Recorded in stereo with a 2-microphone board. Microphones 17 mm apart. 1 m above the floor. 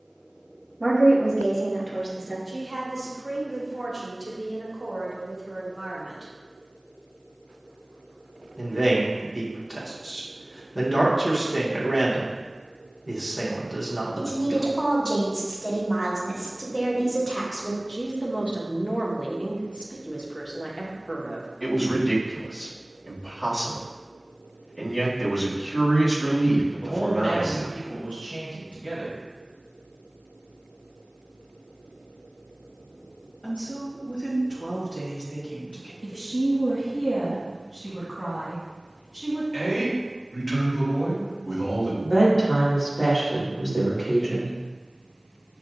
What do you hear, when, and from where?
0.8 s a woman speaking: 25° left (ahead or behind), 1.2 m
2.5 s a woman speaking: 45° right (ahead or behind), 1.0 m
8.6 s a man speaking: 10° right (ahead or behind), 0.6 m
14.2 s a woman speaking: 40° left (ahead or behind), 1.0 m
17.9 s a woman speaking: 65° left (ahead or behind), 0.7 m
21.6 s a man speaking: 20° left (ahead or behind), 1.6 m
26.8 s a man speaking: 65° left (ahead or behind), 1.2 m
33.4 s a woman speaking: 60° left (ahead or behind), 1.2 m
36.0 s a woman speaking: 10° right (ahead or behind), 1.8 m
39.5 s a man speaking: 35° left (ahead or behind), 1.8 m
42.0 s a woman speaking: 15° left (ahead or behind), 1.9 m